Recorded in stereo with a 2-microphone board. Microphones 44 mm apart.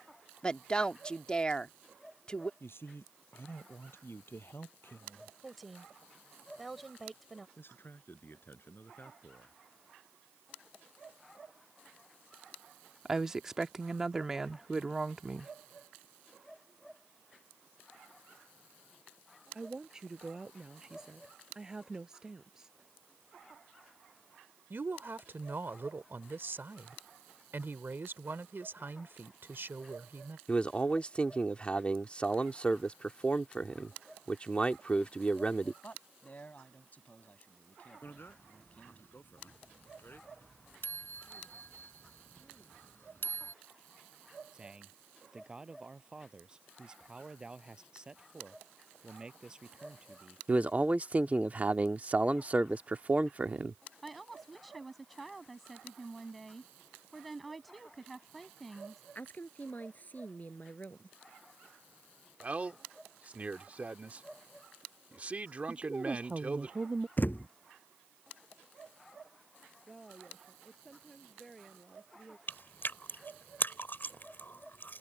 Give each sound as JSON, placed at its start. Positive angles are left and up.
{"t": 0.4, "sound": "a woman speaking", "side_deg": 20}
{"t": 2.6, "sound": "a man speaking", "side_deg": 65}
{"t": 5.4, "sound": "a woman speaking", "side_deg": 0}
{"t": 7.6, "sound": "a man speaking", "side_deg": 60}
{"t": 13.1, "sound": "a woman speaking", "side_deg": -10}
{"t": 19.5, "sound": "a woman speaking", "side_deg": -15}
{"t": 24.7, "sound": "a woman speaking", "side_deg": -60}
{"t": 30.5, "sound": "a man speaking", "side_deg": 30}
{"t": 35.8, "sound": "a man speaking", "side_deg": 40}
{"t": 38.0, "sound": "a bicycle bell", "side_deg": 55}
{"t": 44.5, "sound": "a man speaking", "side_deg": -20}
{"t": 50.5, "sound": "a man speaking", "side_deg": -35}
{"t": 54.0, "sound": "a woman speaking", "side_deg": 0}
{"t": 59.1, "sound": "a woman speaking", "side_deg": 40}
{"t": 62.4, "sound": "a man speaking", "side_deg": -35}
{"t": 65.7, "sound": "a woman speaking", "side_deg": -30}
{"t": 67.2, "sound": "a thud", "side_deg": 50}
{"t": 69.9, "sound": "a woman speaking", "side_deg": 5}
{"t": 72.5, "sound": "chewing", "side_deg": 55}